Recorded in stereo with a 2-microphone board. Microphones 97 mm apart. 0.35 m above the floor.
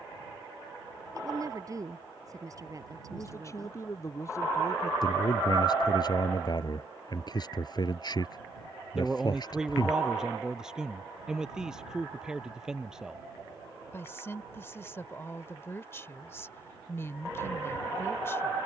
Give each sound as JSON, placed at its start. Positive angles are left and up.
{"t": 1.1, "sound": "a woman speaking", "side_deg": -35}
{"t": 3.1, "sound": "a man speaking", "side_deg": 30}
{"t": 5.0, "sound": "a man speaking", "side_deg": 45}
{"t": 9.0, "sound": "a man speaking", "side_deg": -5}
{"t": 13.9, "sound": "a woman speaking", "side_deg": 25}